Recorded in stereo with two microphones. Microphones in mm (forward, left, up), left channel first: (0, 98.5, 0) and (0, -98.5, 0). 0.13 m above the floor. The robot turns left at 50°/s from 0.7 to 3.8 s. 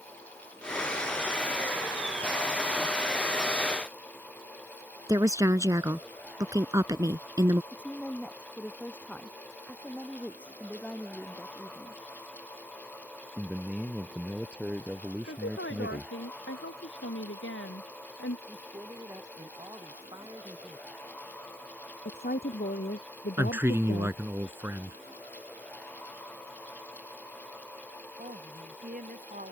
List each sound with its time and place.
5.1 s a woman speaking: 15° right (ahead or behind)
7.7 s a woman speaking: 5° left (ahead or behind)
13.4 s a man speaking: 5° right (ahead or behind)
15.3 s a woman speaking: 85° left
18.5 s a man speaking: 15° right (ahead or behind)
22.1 s a woman speaking: 55° left (ahead or behind)
23.4 s a man speaking: 10° right (ahead or behind)
28.2 s a woman speaking: 40° right (ahead or behind)